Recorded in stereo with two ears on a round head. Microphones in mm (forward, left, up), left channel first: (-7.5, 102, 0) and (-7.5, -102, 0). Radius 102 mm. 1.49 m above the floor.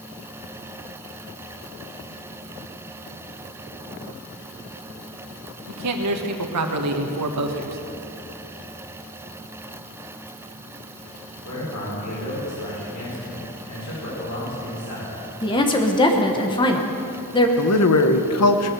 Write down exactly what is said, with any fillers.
You can't nurse people properly in four posters. The answer was definite and final. Their the literary culture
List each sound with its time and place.
5.7 s a man speaking: 80° right, 1.5 m
11.4 s a man speaking: 80° left, 5.5 m
15.4 s a woman speaking: 20° left (ahead or behind), 1.1 m
17.6 s a man speaking: 75° left (ahead or behind), 1.1 m